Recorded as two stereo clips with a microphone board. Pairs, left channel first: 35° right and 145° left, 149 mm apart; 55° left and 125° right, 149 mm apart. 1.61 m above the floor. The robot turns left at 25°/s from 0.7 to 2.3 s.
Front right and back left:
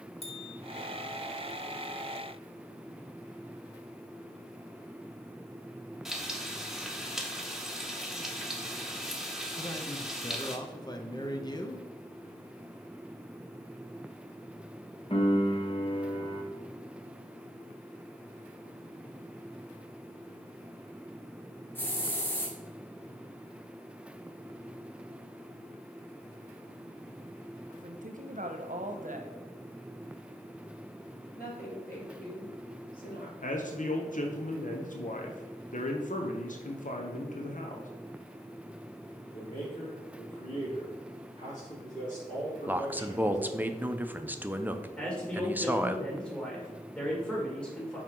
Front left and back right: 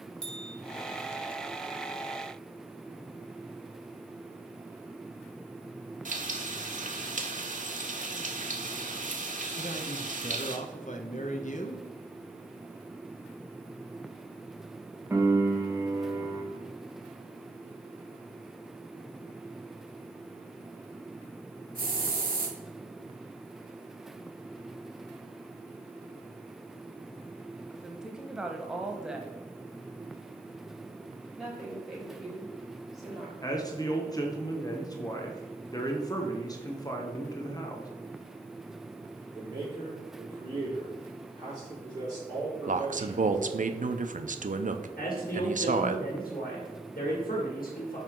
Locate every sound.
0.2 s a bell: 25° right, 1.2 m
6.0 s frying: 130° right, 0.9 m
9.6 s a man speaking: 25° left, 0.8 m
15.1 s a piano: 60° right, 1.1 m
21.8 s a hiss: 110° right, 1.7 m
27.7 s a woman speaking: 150° left, 0.9 m
31.4 s a woman speaking: 35° right, 2.5 m
33.4 s a man speaking: 10° right, 0.9 m
39.3 s a man speaking: 60° right, 3.5 m
42.7 s a man speaking: 140° right, 0.6 m
45.0 s a man speaking: 40° left, 1.8 m